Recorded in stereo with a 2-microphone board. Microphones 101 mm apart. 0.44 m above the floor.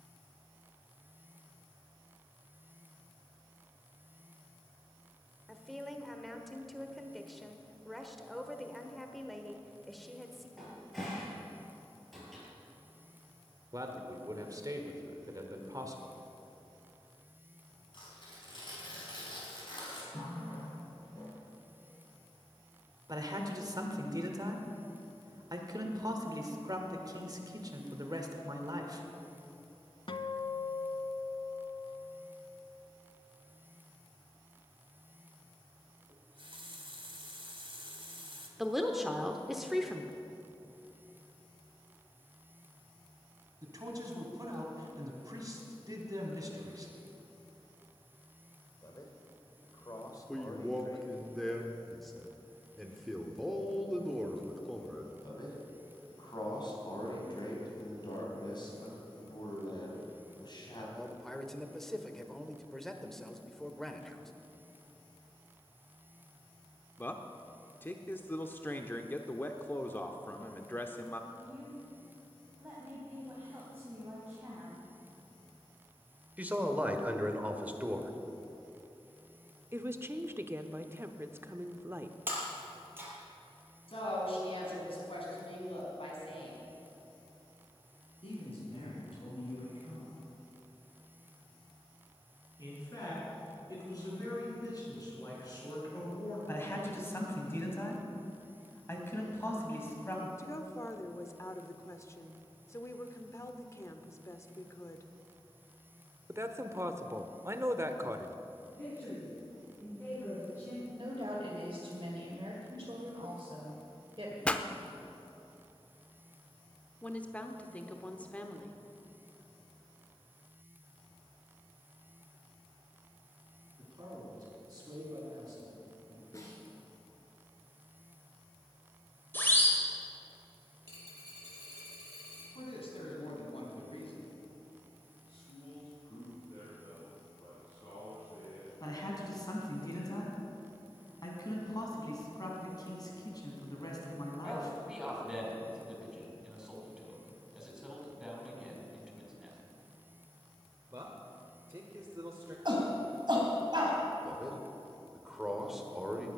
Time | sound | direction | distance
5.5 | a woman speaking | centre (ahead or behind) | 1.3 m
10.6 | a cupboard door | centre (ahead or behind) | 5 m
13.7 | a man speaking | 35° right (ahead or behind) | 1.6 m
17.9 | tearing paper | 50° left (ahead or behind) | 4.5 m
20.1 | a running tap | 40° left (ahead or behind) | 6 m
23.1 | a man speaking | 40° right (ahead or behind) | 1.8 m
30.1 | a guitar | 55° left (ahead or behind) | 0.7 m
36.1 | a running tap | 60° right (ahead or behind) | 1.6 m
38.6 | a woman speaking | centre (ahead or behind) | 0.8 m
43.6 | a man speaking | 35° right (ahead or behind) | 3 m
48.8 | a man speaking | 35° left (ahead or behind) | 1.8 m
50.3 | a man speaking | centre (ahead or behind) | 1.2 m
55.2 | a man speaking | 45° left (ahead or behind) | 3.5 m
61.0 | a man speaking | 5° left (ahead or behind) | 1.1 m
67.0 | a man speaking | 20° left (ahead or behind) | 0.7 m
71.3 | a woman speaking | 20° right (ahead or behind) | 2.5 m
76.4 | a man speaking | 15° right (ahead or behind) | 1.4 m
79.7 | a woman speaking | 25° right (ahead or behind) | 0.7 m
82.3 | breaking glass | 20° right (ahead or behind) | 3.5 m
83.9 | a woman speaking | 65° left (ahead or behind) | 4.5 m
88.2 | a man speaking | 70° left (ahead or behind) | 6.5 m
92.6 | a man speaking | 40° left (ahead or behind) | 6 m
96.5 | a man speaking | 25° left (ahead or behind) | 3 m
100.4 | a woman speaking | 30° left (ahead or behind) | 0.9 m
106.3 | a man speaking | 25° right (ahead or behind) | 0.9 m
108.8 | a woman speaking | 30° left (ahead or behind) | 5.5 m
111.0 | a woman speaking | 50° right (ahead or behind) | 2 m
114.5 | a pop | 10° left (ahead or behind) | 0.7 m
117.0 | a woman speaking | 15° left (ahead or behind) | 1.0 m
123.8 | a man speaking | 40° right (ahead or behind) | 5.5 m
126.3 | a snare drum | 35° left (ahead or behind) | 3 m
129.3 | a siren | 20° left (ahead or behind) | 2.5 m
130.9 | a dropped coin | 40° right (ahead or behind) | 5.5 m
132.6 | a man speaking | 70° left (ahead or behind) | 3.5 m
135.2 | a man speaking | 45° left (ahead or behind) | 5 m
138.8 | a man speaking | 40° left (ahead or behind) | 3.5 m
144.4 | a man speaking | 5° right (ahead or behind) | 4.5 m
150.9 | a man speaking | 25° right (ahead or behind) | 1.4 m
152.7 | a shout | 50° right (ahead or behind) | 3.5 m
154.2 | a man speaking | 5° right (ahead or behind) | 1.8 m